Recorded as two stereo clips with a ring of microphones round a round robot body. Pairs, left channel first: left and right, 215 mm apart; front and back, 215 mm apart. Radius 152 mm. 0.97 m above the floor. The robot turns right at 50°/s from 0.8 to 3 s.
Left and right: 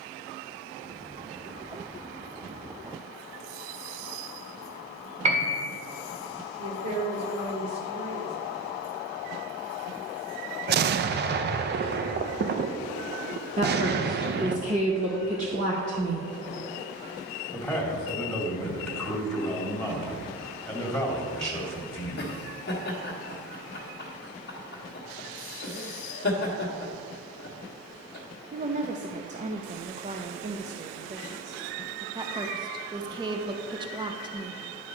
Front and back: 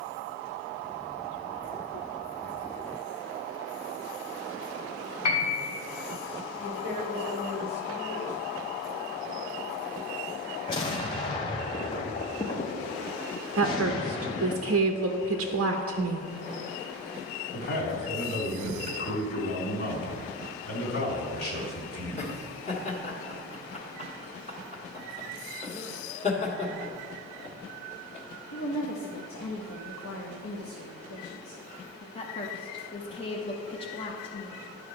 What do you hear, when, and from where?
5.2 s a piano: 35° right, 2 m
6.6 s a woman speaking: 120° right, 2.0 m
10.7 s an explosion: 65° right, 0.6 m
13.6 s a woman speaking: 155° right, 0.6 m
17.5 s a man speaking: 5° left, 2.5 m
22.2 s laughter: 55° left, 1.5 m
28.5 s a woman speaking: 35° right, 0.8 m
32.1 s a woman speaking: 40° right, 0.7 m